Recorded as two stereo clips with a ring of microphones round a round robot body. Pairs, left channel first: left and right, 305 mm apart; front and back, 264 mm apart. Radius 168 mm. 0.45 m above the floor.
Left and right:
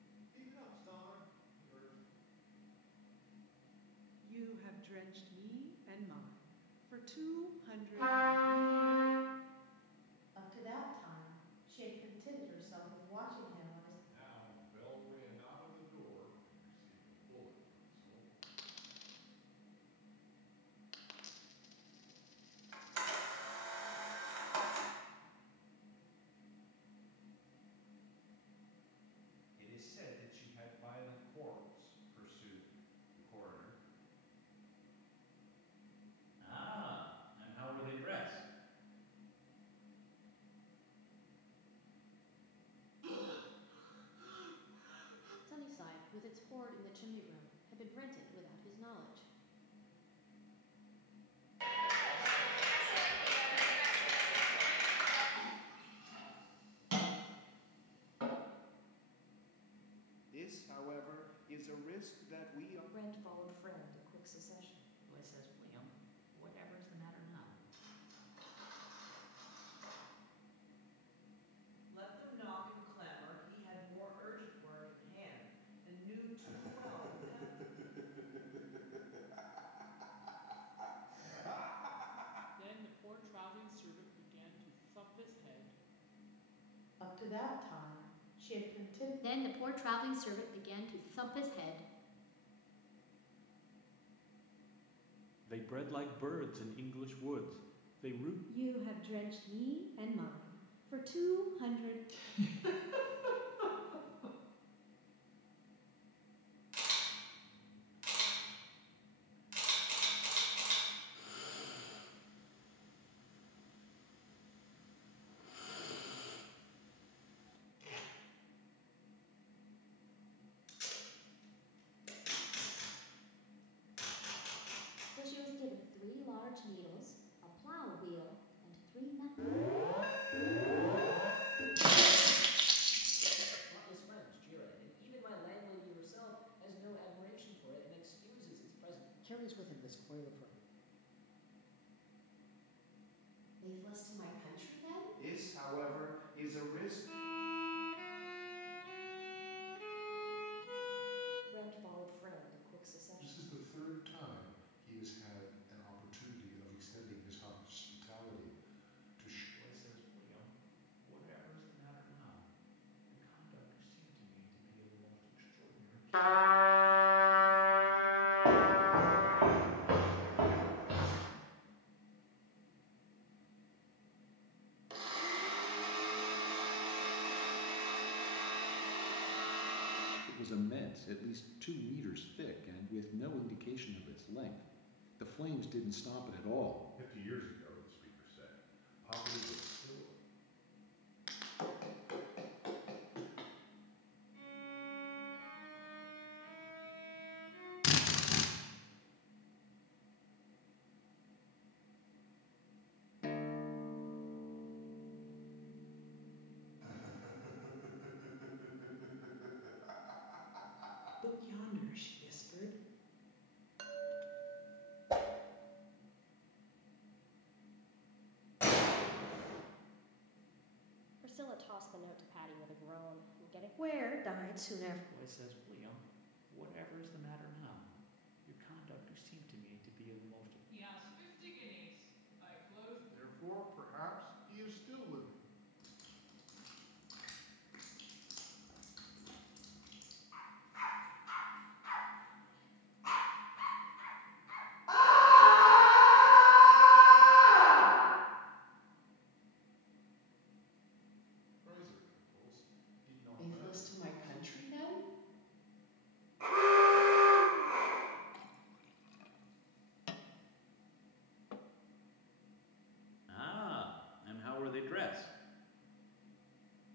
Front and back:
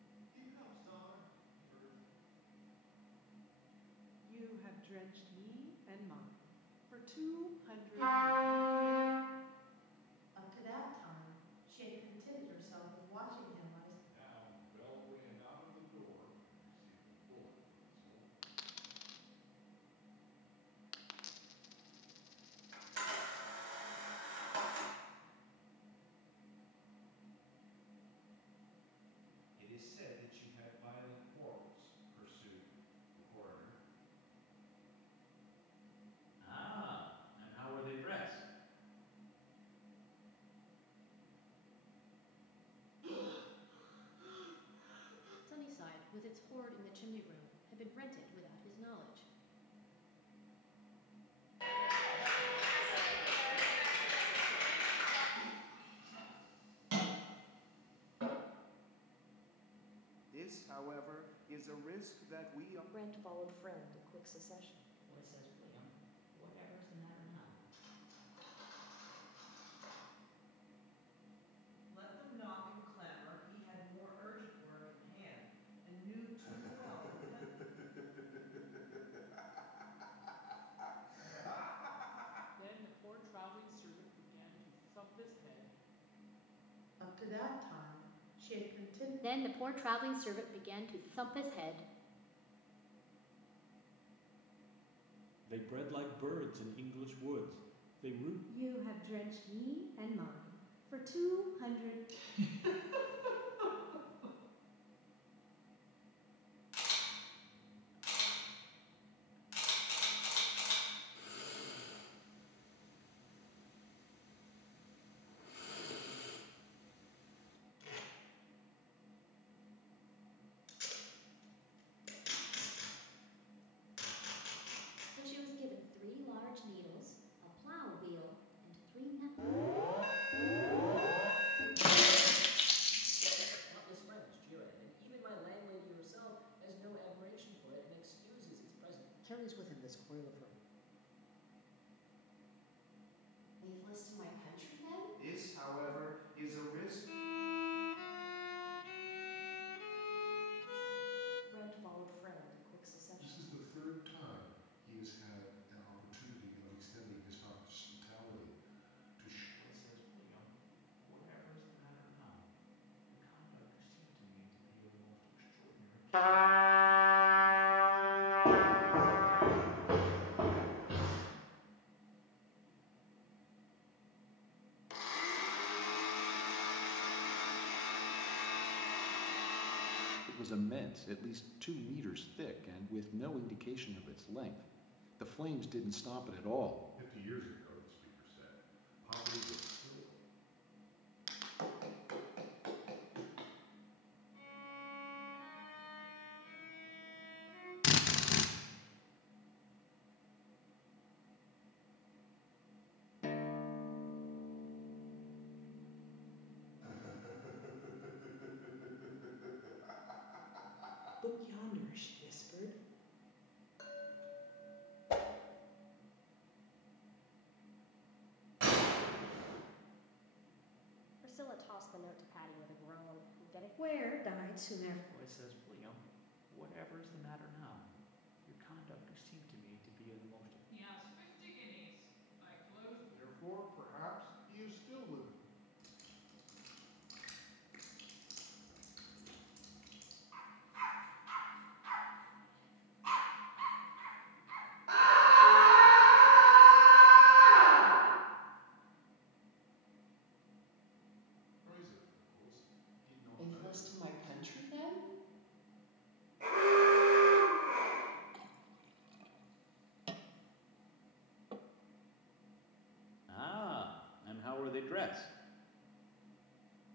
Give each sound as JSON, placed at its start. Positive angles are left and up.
{"t": 0.3, "sound": "a man speaking", "azimuth_deg": -170, "distance_m": 3.0}
{"t": 4.2, "sound": "a woman speaking", "azimuth_deg": -100, "distance_m": 0.8}
{"t": 8.0, "sound": "a trumpet", "azimuth_deg": -175, "distance_m": 2.5}
{"t": 10.3, "sound": "a woman speaking", "azimuth_deg": -165, "distance_m": 2.5}
{"t": 14.0, "sound": "a man speaking", "azimuth_deg": -125, "distance_m": 2.5}
{"t": 18.4, "sound": "a dropped coin", "azimuth_deg": 20, "distance_m": 0.5}
{"t": 22.7, "sound": "a camera shutter", "azimuth_deg": -130, "distance_m": 1.6}
{"t": 29.6, "sound": "a man speaking", "azimuth_deg": 170, "distance_m": 2.0}
{"t": 36.4, "sound": "a man speaking", "azimuth_deg": -30, "distance_m": 2.5}
{"t": 43.0, "sound": "breathing", "azimuth_deg": -130, "distance_m": 0.9}
{"t": 45.5, "sound": "a woman speaking", "azimuth_deg": 25, "distance_m": 0.8}
{"t": 51.6, "sound": "a clap", "azimuth_deg": -75, "distance_m": 2.0}
{"t": 55.4, "sound": "a clink", "azimuth_deg": -135, "distance_m": 2.5}
{"t": 60.3, "sound": "a man speaking", "azimuth_deg": 110, "distance_m": 0.7}
{"t": 62.9, "sound": "a woman speaking", "azimuth_deg": 85, "distance_m": 1.0}
{"t": 65.1, "sound": "a man speaking", "azimuth_deg": -110, "distance_m": 1.4}
{"t": 67.7, "sound": "cutlery clinking", "azimuth_deg": -45, "distance_m": 3.5}
{"t": 71.9, "sound": "a woman speaking", "azimuth_deg": -85, "distance_m": 2.5}
{"t": 76.4, "sound": "laughter", "azimuth_deg": -30, "distance_m": 1.6}
{"t": 82.6, "sound": "a woman speaking", "azimuth_deg": -60, "distance_m": 1.2}
{"t": 87.0, "sound": "a woman speaking", "azimuth_deg": 155, "distance_m": 1.6}
{"t": 89.2, "sound": "a woman speaking", "azimuth_deg": 95, "distance_m": 0.9}
{"t": 95.5, "sound": "a man speaking", "azimuth_deg": 175, "distance_m": 0.7}
{"t": 98.5, "sound": "a woman speaking", "azimuth_deg": -125, "distance_m": 0.7}
{"t": 102.1, "sound": "a giggle", "azimuth_deg": 175, "distance_m": 2.5}
{"t": 106.7, "sound": "a camera shutter", "azimuth_deg": -30, "distance_m": 1.9}
{"t": 111.2, "sound": "snoring", "azimuth_deg": 45, "distance_m": 1.0}
{"t": 117.8, "sound": "tape being pulled", "azimuth_deg": 25, "distance_m": 1.6}
{"t": 120.7, "sound": "tape being pulled", "azimuth_deg": 40, "distance_m": 2.5}
{"t": 125.2, "sound": "a woman speaking", "azimuth_deg": 165, "distance_m": 1.5}
{"t": 129.4, "sound": "an alarm", "azimuth_deg": 55, "distance_m": 1.7}
{"t": 131.8, "sound": "a crack", "azimuth_deg": -35, "distance_m": 0.9}
{"t": 133.7, "sound": "a man speaking", "azimuth_deg": 150, "distance_m": 1.5}
{"t": 139.1, "sound": "a man speaking", "azimuth_deg": 50, "distance_m": 0.9}
{"t": 143.6, "sound": "a woman speaking", "azimuth_deg": -40, "distance_m": 2.5}
{"t": 145.2, "sound": "a man speaking", "azimuth_deg": -165, "distance_m": 3.0}
{"t": 147.1, "sound": "a violin", "azimuth_deg": 5, "distance_m": 0.5}
{"t": 151.5, "sound": "a woman speaking", "azimuth_deg": -30, "distance_m": 1.6}
{"t": 153.2, "sound": "a man speaking", "azimuth_deg": 180, "distance_m": 3.0}
{"t": 159.6, "sound": "a man speaking", "azimuth_deg": -25, "distance_m": 2.5}
{"t": 166.1, "sound": "a trumpet", "azimuth_deg": 55, "distance_m": 0.8}
{"t": 168.4, "sound": "footsteps", "azimuth_deg": -80, "distance_m": 2.5}
{"t": 174.9, "sound": "a blender", "azimuth_deg": -15, "distance_m": 0.7}
{"t": 180.3, "sound": "a man speaking", "azimuth_deg": 95, "distance_m": 0.8}
{"t": 187.0, "sound": "a man speaking", "azimuth_deg": 170, "distance_m": 1.9}
{"t": 189.1, "sound": "a dropped coin", "azimuth_deg": -175, "distance_m": 0.9}
{"t": 191.6, "sound": "running footsteps", "azimuth_deg": 145, "distance_m": 1.2}
{"t": 194.3, "sound": "a violin", "azimuth_deg": -40, "distance_m": 2.5}
{"t": 197.8, "sound": "a drill", "azimuth_deg": 45, "distance_m": 0.6}
{"t": 203.2, "sound": "a guitar", "azimuth_deg": 45, "distance_m": 0.5}
{"t": 206.8, "sound": "laughter", "azimuth_deg": -70, "distance_m": 3.0}
{"t": 211.2, "sound": "a woman speaking", "azimuth_deg": 45, "distance_m": 1.5}
{"t": 213.8, "sound": "a chime", "azimuth_deg": -80, "distance_m": 0.6}
{"t": 215.1, "sound": "a whoosh", "azimuth_deg": -10, "distance_m": 0.8}
{"t": 218.6, "sound": "a gunshot", "azimuth_deg": 170, "distance_m": 2.0}
{"t": 221.2, "sound": "a woman speaking", "azimuth_deg": -55, "distance_m": 0.7}
{"t": 223.8, "sound": "a woman speaking", "azimuth_deg": 0, "distance_m": 1.0}
{"t": 225.1, "sound": "a man speaking", "azimuth_deg": -80, "distance_m": 0.9}
{"t": 230.7, "sound": "a woman speaking", "azimuth_deg": -55, "distance_m": 3.5}
{"t": 233.1, "sound": "a man speaking", "azimuth_deg": -60, "distance_m": 1.3}
{"t": 235.8, "sound": "dripping", "azimuth_deg": 155, "distance_m": 1.6}
{"t": 240.3, "sound": "a dog barking", "azimuth_deg": 170, "distance_m": 2.0}
{"t": 244.9, "sound": "a scream", "azimuth_deg": 160, "distance_m": 1.2}
{"t": 251.7, "sound": "a man speaking", "azimuth_deg": -20, "distance_m": 3.0}
{"t": 253.4, "sound": "a woman speaking", "azimuth_deg": 125, "distance_m": 1.5}
{"t": 256.4, "sound": "an alarm", "azimuth_deg": -120, "distance_m": 2.0}
{"t": 258.3, "sound": "a clink", "azimuth_deg": 110, "distance_m": 0.5}
{"t": 263.3, "sound": "a man speaking", "azimuth_deg": 70, "distance_m": 0.9}